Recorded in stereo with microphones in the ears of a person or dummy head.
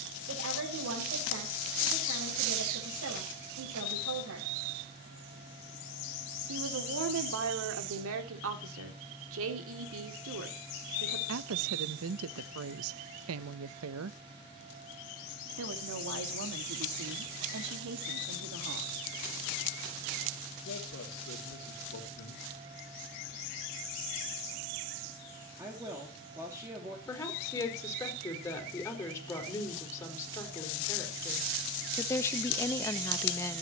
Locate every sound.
0.3 s a woman speaking: 80° right, 4 m
6.5 s a woman speaking: 80° right, 2.5 m
11.3 s a woman speaking: 80° right, 0.9 m
15.6 s a woman speaking: 65° right (ahead or behind), 1.9 m
20.6 s a man speaking: 80° left, 2.5 m
25.6 s a woman speaking: 15° right (ahead or behind), 2 m
27.1 s a woman speaking: 15° left (ahead or behind), 4 m
32.0 s a woman speaking: 15° left (ahead or behind), 1.0 m